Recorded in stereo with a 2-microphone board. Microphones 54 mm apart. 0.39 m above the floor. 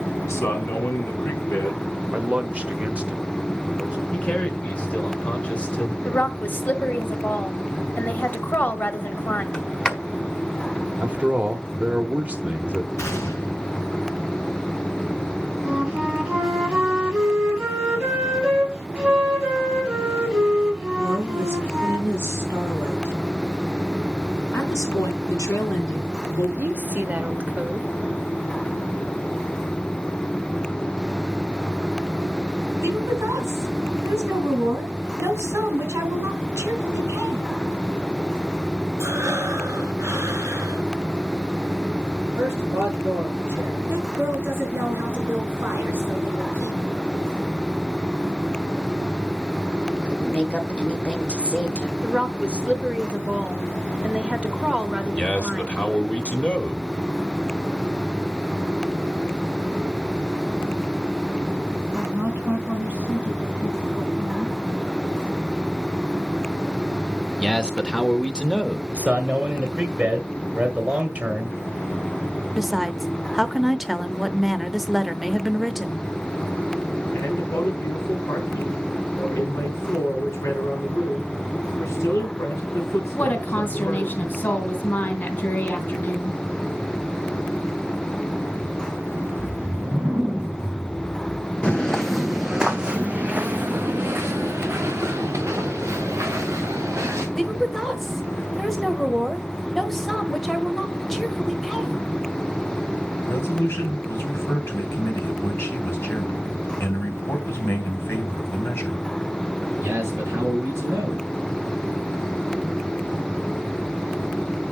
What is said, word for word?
Saw no one in the creek bed. I lunged against him. He carried me, still unconscious, till... The rock was slippery as a ball, and they had to crawl rather than climb. After all, there are worse things that... Going, the trail ended. Well, you see that on the code. Even with us, there's no reward, no sum which I will not cheerfully pay. First, watch door. This girl doesn't know how to build fires so well. Make up anything to save her. The rock was slippery as a ball, and they had to crawl rather than yes, climb. Yes, but how are we to know? Yes, but how are we to know? Saw no one in the creek bed, or at the long turn. Besides, how can I tell in what manner this letter may have been written? And at the boat of beautiful party, or inlaid floor which read around the room, were still impressed with the footsteps. What a consternation of soul was mine that dreary afternoon. Leave it with us. There is no reward, no sum which I will not cheerfully pay. The resolution was referred to a committee of which she was chairman, and a report was made in favor of the measure. Yes, but how are we to know?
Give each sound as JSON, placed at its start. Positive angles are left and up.
{"t": 0.2, "sound": "a man speaking", "side_deg": 60, "distance_m": 3.0}
{"t": 2.1, "sound": "a man speaking", "side_deg": -25, "distance_m": 1.1}
{"t": 4.1, "sound": "a man speaking", "side_deg": 25, "distance_m": 1.9}
{"t": 6.0, "sound": "a woman speaking", "side_deg": 35, "distance_m": 1.5}
{"t": 9.5, "sound": "a sliding door", "side_deg": 15, "distance_m": 1.3}
{"t": 11.0, "sound": "a man speaking", "side_deg": -25, "distance_m": 1.0}
{"t": 13.0, "sound": "a gunshot", "side_deg": 70, "distance_m": 2.5}
{"t": 15.7, "sound": "a flute", "side_deg": -15, "distance_m": 3.5}
{"t": 21.0, "sound": "a woman speaking", "side_deg": -45, "distance_m": 4.5}
{"t": 24.5, "sound": "a woman speaking", "side_deg": 75, "distance_m": 3.5}
{"t": 26.6, "sound": "a woman speaking", "side_deg": -35, "distance_m": 0.9}
{"t": 32.8, "sound": "a woman speaking", "side_deg": -55, "distance_m": 4.5}
{"t": 39.0, "sound": "breathing", "side_deg": -60, "distance_m": 5.0}
{"t": 42.4, "sound": "a man speaking", "side_deg": -35, "distance_m": 5.0}
{"t": 43.9, "sound": "a woman speaking", "side_deg": -40, "distance_m": 5.5}
{"t": 50.0, "sound": "a woman speaking", "side_deg": 20, "distance_m": 1.3}
{"t": 52.0, "sound": "a woman speaking", "side_deg": -20, "distance_m": 0.9}
{"t": 55.1, "sound": "a man speaking", "side_deg": 30, "distance_m": 1.5}
{"t": 62.0, "sound": "a woman speaking", "side_deg": -20, "distance_m": 4.5}
{"t": 67.4, "sound": "a man speaking", "side_deg": 15, "distance_m": 0.9}
{"t": 68.9, "sound": "a man speaking", "side_deg": -25, "distance_m": 1.5}
{"t": 72.5, "sound": "a woman speaking", "side_deg": -5, "distance_m": 0.8}
{"t": 77.1, "sound": "a man speaking", "side_deg": 65, "distance_m": 3.0}
{"t": 83.2, "sound": "a woman speaking", "side_deg": 40, "distance_m": 3.0}
{"t": 89.4, "sound": "a whoosh", "side_deg": -25, "distance_m": 5.0}
{"t": 91.6, "sound": "footsteps", "side_deg": 20, "distance_m": 1.2}
{"t": 97.3, "sound": "a woman speaking", "side_deg": 5, "distance_m": 1.5}
{"t": 103.2, "sound": "a man speaking", "side_deg": 55, "distance_m": 3.0}
{"t": 109.8, "sound": "a man speaking", "side_deg": -45, "distance_m": 5.0}